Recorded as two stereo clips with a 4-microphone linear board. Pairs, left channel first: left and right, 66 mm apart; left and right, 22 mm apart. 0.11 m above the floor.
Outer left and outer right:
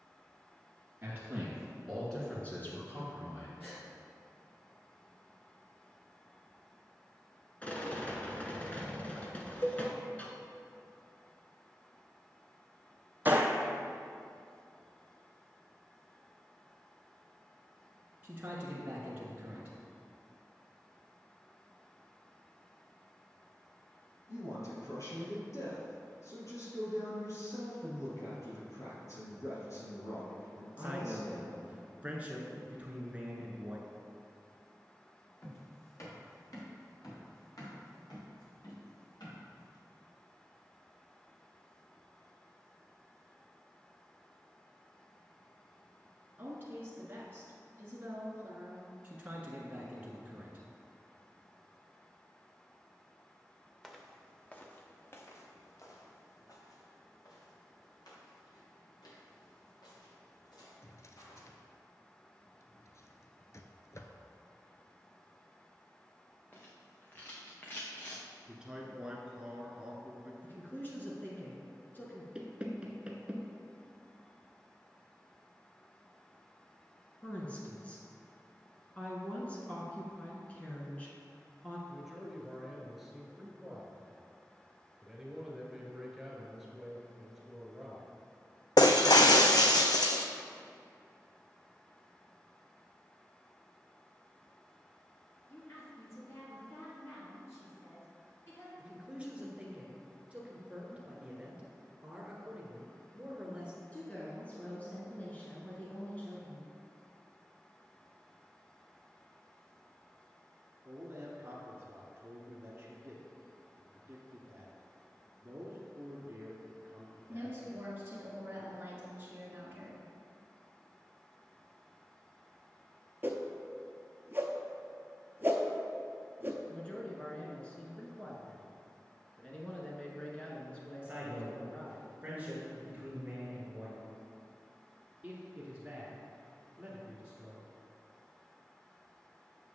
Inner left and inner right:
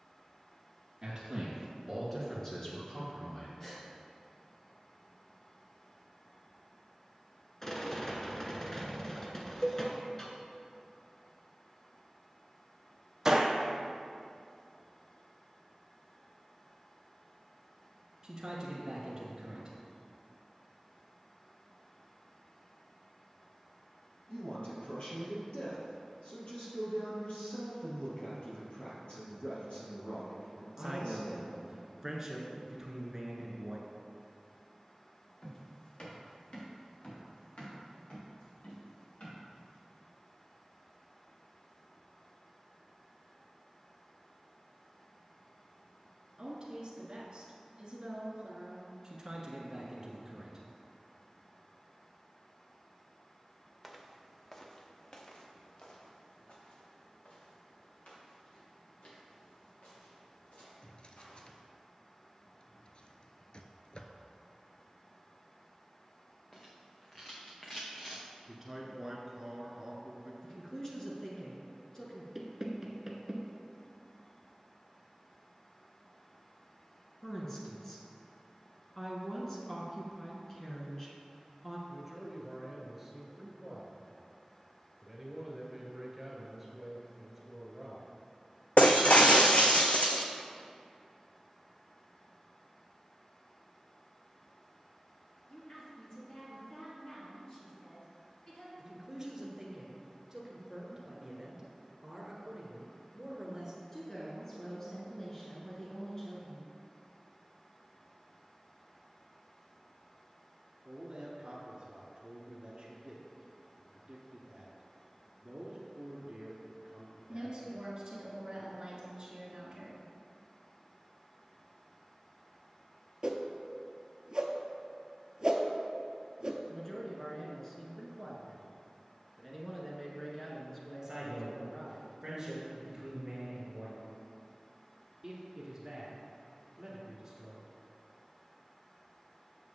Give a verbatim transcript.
At length all differences were compromised. She tried to get back into the current. You want to crush me to death, so just go down yourself and look after the cracks and rifts in the rock, and I'll Side note, stand. friendship between man and boy. Own tastes the best. Isabel, Clara. She tried to get back into the current. The tight white collar awkwardly. The conclusions of thinking took him. For instance, I once occupied a carriage on... The majority of our animals seem pretty quiet, but any one of them may break out in this way and explore a rock. You asked me to bag a fat man, she said, because... The conclusions of thinking, till confirmed by the event, are accordingly more or less... Two girls, Rose and Felicia, were the only children. Old Aunt Coppertop told her that she didn't, and predicted that no poor dear could come to that. Notes warmed to the aura of light and cheer about her. The majority of our animals seem pretty quiet now, but any one of them may break out in this way Side and note, explore a rock. Friendship between man and boy. If it is bad, let it be disclosed.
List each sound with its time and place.
1.0 s a man speaking: 30° right (ahead or behind), 1.9 m; by 3.5 s 45° left (ahead or behind), 2 m
3.6 s a gasp: 30° left (ahead or behind), 2.5 m
7.6 s a rattle: 20° left (ahead or behind), 1.0 m
9.6 s a cowbell: 40° left (ahead or behind), 0.8 m
13.2 s a gunshot: 25° right (ahead or behind), 0.8 m
18.2 s a man speaking: 25° right (ahead or behind), 1.4 m
24.3 s a man speaking: 55° left (ahead or behind), 2.5 m
30.8 s a man speaking: 20° right (ahead or behind), 1.2 m
35.4 s footsteps: 35° left (ahead or behind), 2 m; by 39.7 s 75° left (ahead or behind), 5.5 m
46.4 s a woman speaking: 30° right (ahead or behind), 1.2 m
49.0 s a man speaking: 20° right (ahead or behind), 1.1 m
53.8 s footsteps: centre (ahead or behind), 1.3 m; by 61.6 s 85° left, 5 m
60.8 s a drawer: 50° left (ahead or behind), 0.6 m
66.5 s a rattle: 30° left (ahead or behind), 1.5 m
68.5 s a man speaking: 10° right (ahead or behind), 1.3 m
70.4 s a man speaking: 30° left (ahead or behind), 1.8 m
72.3 s knocking: 15° right (ahead or behind), 0.9 m
77.2 s a woman speaking: 20° left (ahead or behind), 1.4 m
81.9 s a man speaking: 5° right (ahead or behind), 1.6 m
88.8 s breaking glass: 85° left, 0.6 m
95.5 s a woman speaking: 45° left (ahead or behind), 2.5 m
98.8 s a man speaking: 20° right (ahead or behind), 1.4 m
103.9 s a woman speaking: 20° left (ahead or behind), 1.3 m
110.8 s a man speaking: 30° right (ahead or behind), 1.3 m
117.3 s a woman speaking: 30° right (ahead or behind), 1.9 m
123.2 s a whoosh: 30° right (ahead or behind), 0.8 m
126.7 s a man speaking: 20° left (ahead or behind), 1.2 m
131.0 s a man speaking: 25° right (ahead or behind), 2 m
135.2 s a man speaking: 15° right (ahead or behind), 1.4 m